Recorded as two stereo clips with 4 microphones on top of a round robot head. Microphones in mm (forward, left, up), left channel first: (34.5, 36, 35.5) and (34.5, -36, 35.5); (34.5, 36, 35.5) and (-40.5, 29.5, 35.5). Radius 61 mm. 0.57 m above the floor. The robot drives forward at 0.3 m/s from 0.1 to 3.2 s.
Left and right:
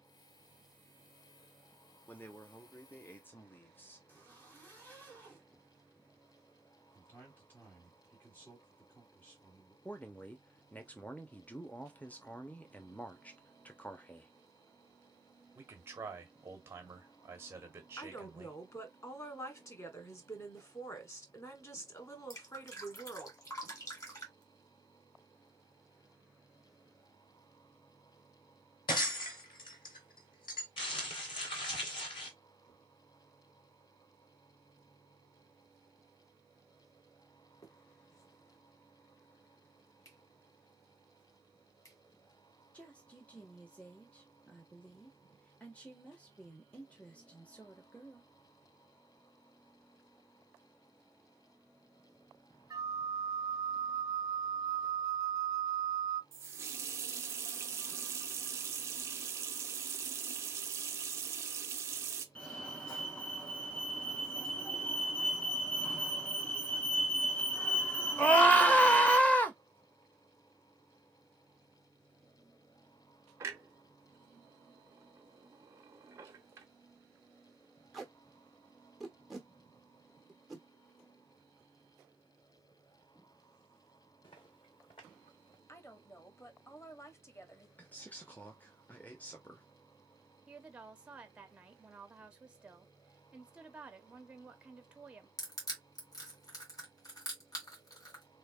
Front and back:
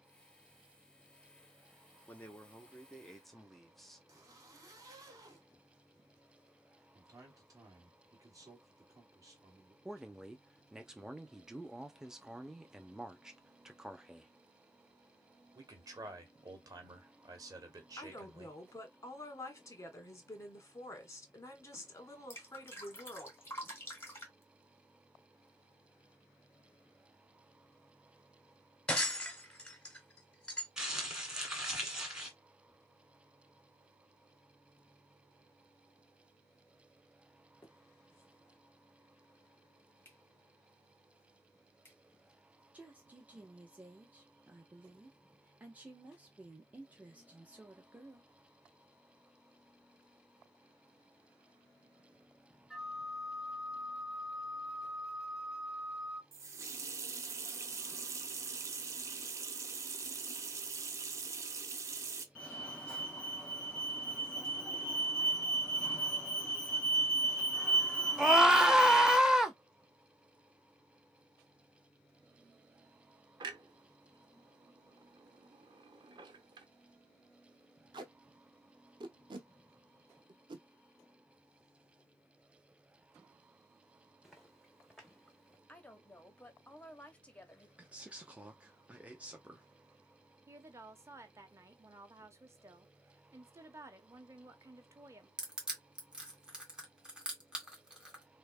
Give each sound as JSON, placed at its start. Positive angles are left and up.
{"t": 2.1, "sound": "a man speaking", "azimuth_deg": 50, "distance_m": 1.0}
{"t": 4.1, "sound": "a zipper", "azimuth_deg": 155, "distance_m": 1.5}
{"t": 6.9, "sound": "a man speaking", "azimuth_deg": 155, "distance_m": 1.7}
{"t": 9.8, "sound": "a man speaking", "azimuth_deg": 115, "distance_m": 0.6}
{"t": 15.6, "sound": "a man speaking", "azimuth_deg": -145, "distance_m": 1.1}
{"t": 18.0, "sound": "a woman speaking", "azimuth_deg": 50, "distance_m": 1.5}
{"t": 22.3, "sound": "dripping", "azimuth_deg": 60, "distance_m": 2.5}
{"t": 28.9, "sound": "breaking glass", "azimuth_deg": 85, "distance_m": 2.0}
{"t": 30.8, "sound": "crumpling", "azimuth_deg": 100, "distance_m": 1.5}
{"t": 37.6, "sound": "a finger snap", "azimuth_deg": 60, "distance_m": 1.6}
{"t": 42.7, "sound": "a woman speaking", "azimuth_deg": 140, "distance_m": 1.0}
{"t": 52.7, "sound": "a flute", "azimuth_deg": -90, "distance_m": 0.6}
{"t": 56.3, "sound": "a running tap", "azimuth_deg": -135, "distance_m": 0.6}
{"t": 62.4, "sound": "a fire alarm", "azimuth_deg": 55, "distance_m": 2.0}
{"t": 68.2, "sound": "a scream", "azimuth_deg": 120, "distance_m": 0.9}
{"t": 73.4, "sound": "a clunk", "azimuth_deg": -150, "distance_m": 0.7}
{"t": 77.9, "sound": "tape being pulled", "azimuth_deg": 180, "distance_m": 0.9}
{"t": 84.2, "sound": "footsteps", "azimuth_deg": 95, "distance_m": 1.7}
{"t": 85.7, "sound": "a woman speaking", "azimuth_deg": 70, "distance_m": 1.0}
{"t": 87.8, "sound": "a man speaking", "azimuth_deg": 130, "distance_m": 0.8}
{"t": 90.5, "sound": "a woman speaking", "azimuth_deg": -155, "distance_m": 0.7}
{"t": 95.4, "sound": "crushing", "azimuth_deg": 105, "distance_m": 2.0}